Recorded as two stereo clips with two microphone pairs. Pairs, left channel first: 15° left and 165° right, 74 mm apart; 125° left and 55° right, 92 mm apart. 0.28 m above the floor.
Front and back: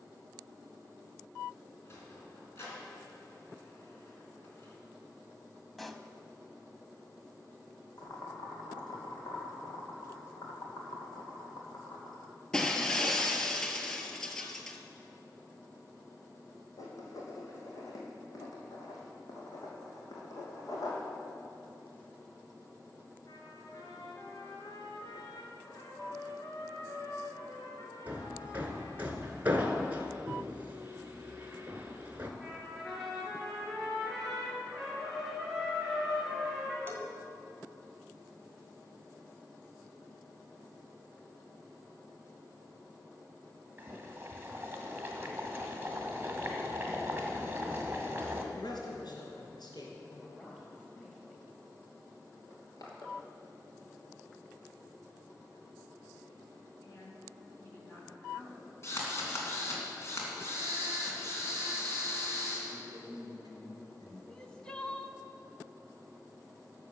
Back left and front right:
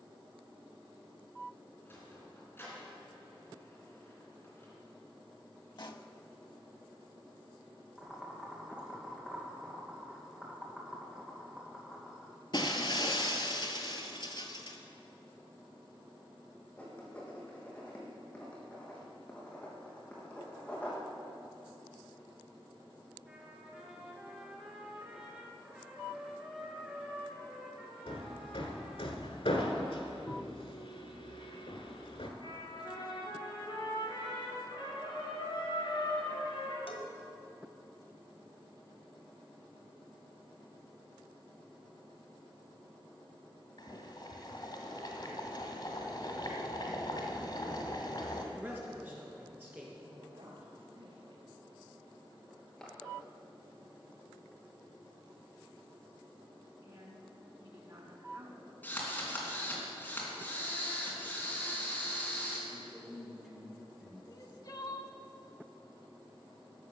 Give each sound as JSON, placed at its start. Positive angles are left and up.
{"t": 1.9, "sound": "a sliding door", "azimuth_deg": 65, "distance_m": 3.5}
{"t": 5.8, "sound": "a pop", "azimuth_deg": 100, "distance_m": 0.6}
{"t": 8.0, "sound": "boiling", "azimuth_deg": 30, "distance_m": 2.5}
{"t": 12.5, "sound": "breaking glass", "azimuth_deg": 95, "distance_m": 1.2}
{"t": 16.8, "sound": "writing", "azimuth_deg": 50, "distance_m": 3.0}
{"t": 23.3, "sound": "a trumpet", "azimuth_deg": 25, "distance_m": 2.0}
{"t": 28.1, "sound": "hammering", "azimuth_deg": 130, "distance_m": 1.4}
{"t": 32.4, "sound": "a trumpet", "azimuth_deg": 100, "distance_m": 3.5}
{"t": 36.9, "sound": "a bell", "azimuth_deg": 135, "distance_m": 1.8}
{"t": 43.8, "sound": "boiling", "azimuth_deg": 140, "distance_m": 1.6}
{"t": 48.5, "sound": "a man speaking", "azimuth_deg": 15, "distance_m": 3.0}
{"t": 50.0, "sound": "a man speaking", "azimuth_deg": -55, "distance_m": 4.0}
{"t": 52.5, "sound": "crushing", "azimuth_deg": 40, "distance_m": 2.5}
{"t": 56.8, "sound": "a woman speaking", "azimuth_deg": -30, "distance_m": 1.7}
{"t": 58.8, "sound": "a drill", "azimuth_deg": 60, "distance_m": 3.0}
{"t": 62.7, "sound": "a man speaking", "azimuth_deg": 35, "distance_m": 3.5}
{"t": 64.3, "sound": "crying", "azimuth_deg": 90, "distance_m": 0.8}